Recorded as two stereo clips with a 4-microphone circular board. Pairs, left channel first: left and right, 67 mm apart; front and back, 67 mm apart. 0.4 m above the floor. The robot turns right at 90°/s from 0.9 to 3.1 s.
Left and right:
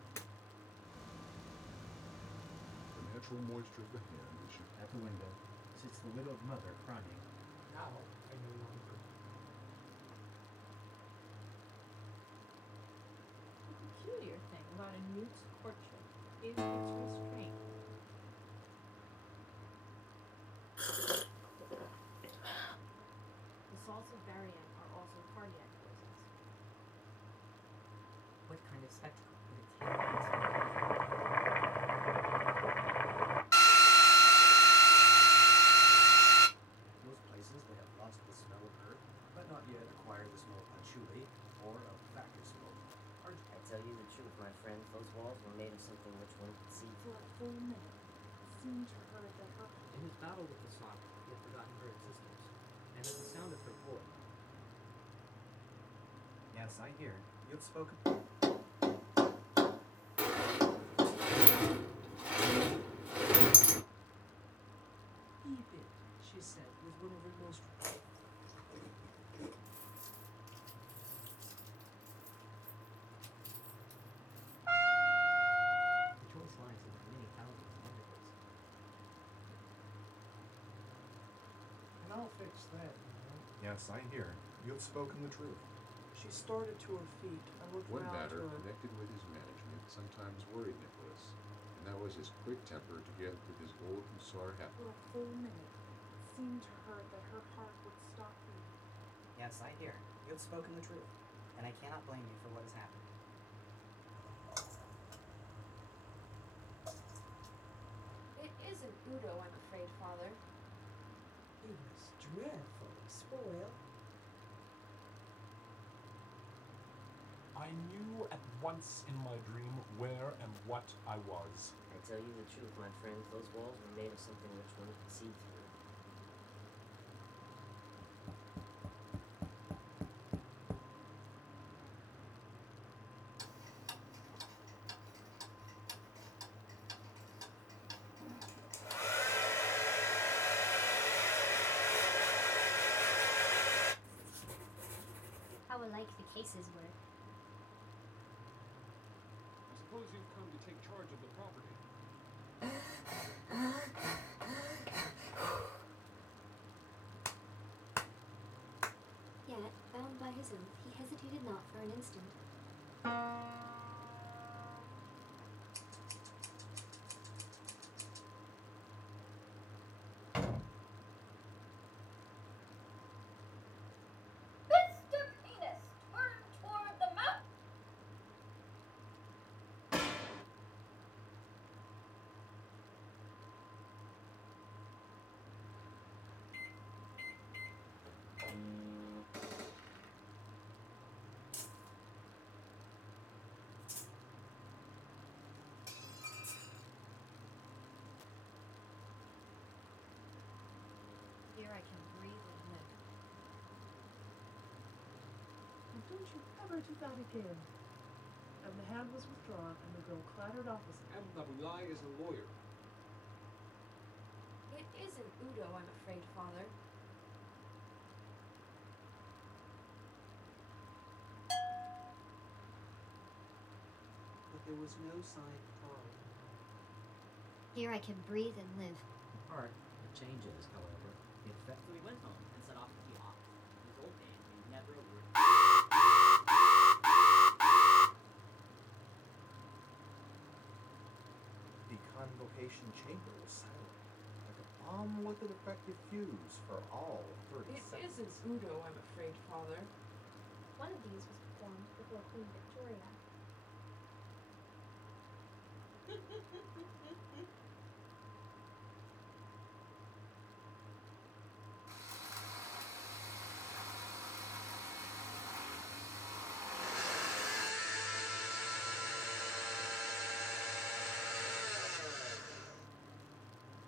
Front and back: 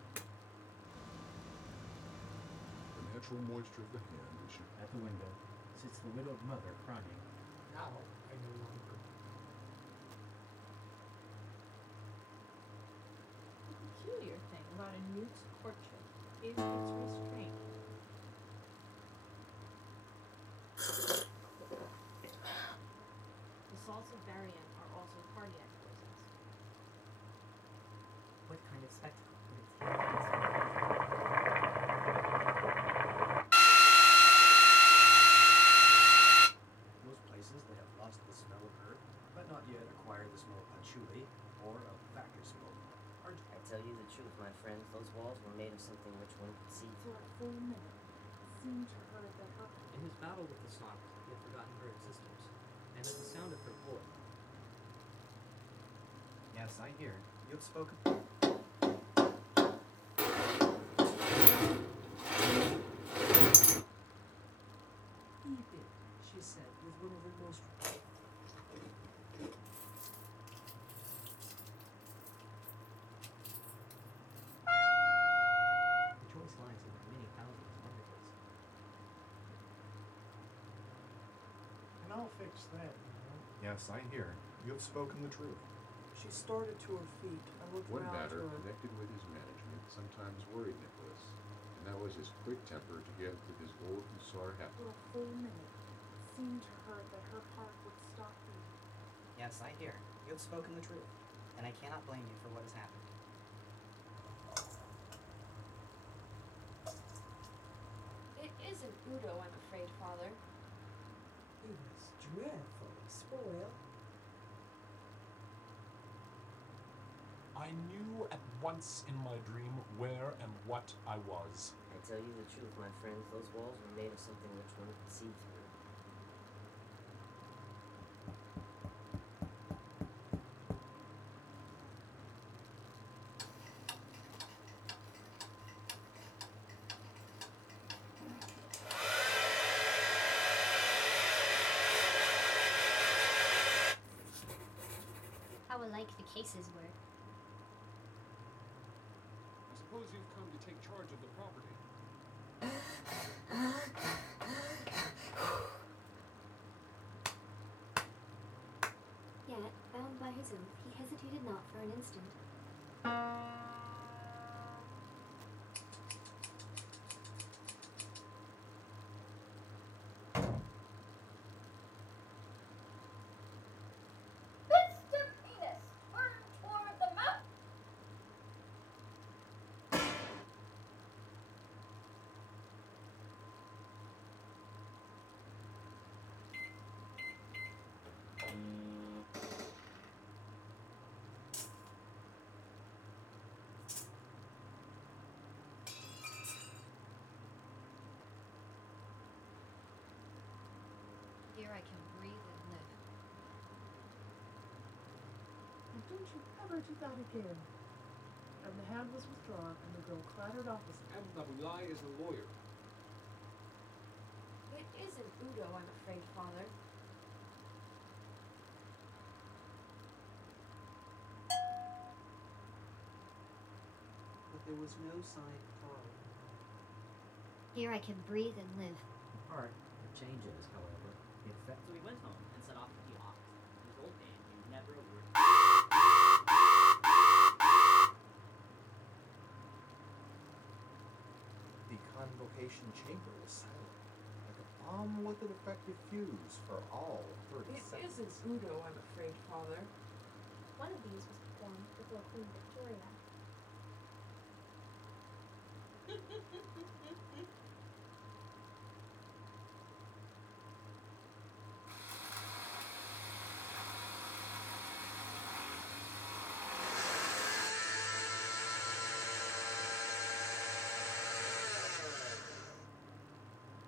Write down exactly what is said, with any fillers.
The natural moisture of the hand is... At the window sits the widowed mother crying. Now I no longer. The peculiar thing about a nude's portrait is its restraint. The salts of barium are also cardiac poisons. What kind of spectrum would it take? Most places they have lost the smell of herb, but not yet acquired the smell of patchouli or of factor smoke. I tell you the truth, my friend. Those walls were made of something which one could see. For a full minute, seemed to her that her... In his battle with the Snark, he had forgotten her existence, and at the sound of her voice... Yes, I hear. You have spoken... Keep it, she said, with one of her most... Lines of many thousands of articles. And I'll fix that, you know. Yes, I hear. You have spoken the truth. She started to her feet and looked One matter connected with his management sometimes worried Nicholas, and that was his quick temper together with his old hussar habit. For a full minute, it seemed to her that her heart would stop beating. Yes, I hear. You have spoken the truth, and I cannot blame you for what has happened. It isn't Udo, I'm afraid, Father. He was dreadfully spoiled. I knew at once in my dream where and what I was. I tell you the truth, my friend. Those walls were made of something which one could see through. How alike the cases were. I suppose you've come to take charge of the property. Yet, bound by his oath, he hesitated not for an instant. Here I can breathe and live. And don't you ever do that again. And the hand was withdrawn, and the girl clattered opposite. M. Nabulai is a lawyer. It isn't Udo, I'm afraid, Father. But there was no sign of Taro. Here I can breathe and live. Apart from changes, however, the effect. So he went home and set off with the ox. In his old age, he never a word. The convocation chamber was silent, like a bomb with an effective fuse for all thirty it seconds. It isn't Udo, I'm afraid, Father. One of these was performed before Queen Victoria.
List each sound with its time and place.
0.2 s breaking glass: 125° left, 1.0 m
3.0 s a man speaking: 50° left, 0.8 m; by 4.7 s 65° left, 0.8 m
4.8 s a man speaking: 145° right, 2 m
7.7 s a man speaking: 80° right, 1.9 m
13.7 s a woman speaking: 55° left, 1.0 m
16.6 s a guitar: straight ahead, 1.6 m
20.8 s a gasp: 25° left, 1.1 m
23.7 s a woman speaking: 65° left, 1.4 m
28.5 s a man speaking: 155° right, 1.9 m
29.8 s boiling: 135° left, 0.5 m
33.5 s a drill: 60° left, 0.9 m
37.0 s a man speaking: 110° right, 2 m
43.5 s a man speaking: 45° left, 1.2 m
47.0 s a woman speaking: 10° right, 0.8 m
49.9 s a man speaking: 95° left, 1.5 m
53.0 s a chime: straight behind, 0.7 m
56.5 s a man speaking: 60° right, 1.2 m
58.0 s a thud: 100° right, 1.7 m
60.2 s a sliding door: 135° right, 0.7 m
65.4 s a woman speaking: 5° left, 2 m
67.8 s chewing: 55° left, 1.8 m
69.7 s keys jangling: 100° right, 2 m
74.7 s a trumpet: 40° right, 1.3 m
76.2 s a man speaking: 120° left, 1.2 m
82.0 s a man speaking: 105° right, 2 m
83.6 s a man speaking: 50° right, 1.1 m
86.2 s a woman speaking: 160° right, 0.9 m
87.9 s a man speaking: 10° right, 0.8 m
94.8 s a woman speaking: 140° right, 1.1 m
99.4 s a man speaking: 105° right, 1.4 m
104.2 s a splash: 100° right, 2 m
108.4 s a woman speaking: 100° right, 2 m
111.6 s a woman speaking: 155° right, 2 m
117.5 s a man speaking: 95° left, 0.9 m
121.9 s a man speaking: 25° left, 1.2 m
128.0 s tapping: 40° right, 0.5 m
133.4 s ticking: 100° right, 2 m
138.5 s a hair dryer: 100° left, 0.6 m
144.0 s writing: 65° right, 1.0 m
145.7 s a woman speaking: 80° left, 1.0 m
149.7 s a man speaking: 80° right, 0.8 m
152.6 s breathing: 95° right, 1.6 m
157.2 s a clap: 110° left, 0.7 m
159.5 s a woman speaking: 20° right, 1.2 m
163.0 s a piano: 120° right, 1.5 m
165.7 s scissors: 70° right, 1.6 m
170.3 s a door slam: 155° right, 1.2 m
174.7 s a shout: straight ahead, 2.5 m
179.9 s a gunshot: 15° right, 1.4 m
186.5 s a microwave: 85° right, 2 m
189.3 s a gunshot: 145° right, 1.7 m
191.5 s crumpling: 65° right, 1.2 m
195.9 s dishes clattering: 105° right, 1.7 m
201.6 s a woman speaking: 75° left, 1.0 m
205.9 s a woman speaking: 160° left, 0.9 m
211.1 s a man speaking: 30° right, 1.2 m
214.7 s a woman speaking: 5° left, 1.5 m
221.5 s a bell: 155° right, 1.3 m
224.5 s a woman speaking: 45° right, 1.1 m
227.8 s a woman speaking: 160° left, 0.8 m
229.3 s a man speaking: 160° right, 1.8 m
231.8 s a man speaking: 65° right, 0.9 m
235.3 s an alarm: 135° left, 0.7 m
241.9 s a man speaking: 135° right, 1.5 m
247.7 s a woman speaking: 165° right, 1.7 m
250.8 s a woman speaking: 35° left, 1.5 m
256.1 s laughter: 75° left, 1.0 m
261.9 s sawing: 120° right, 0.8 m
266.7 s a blender: 5° right, 2 m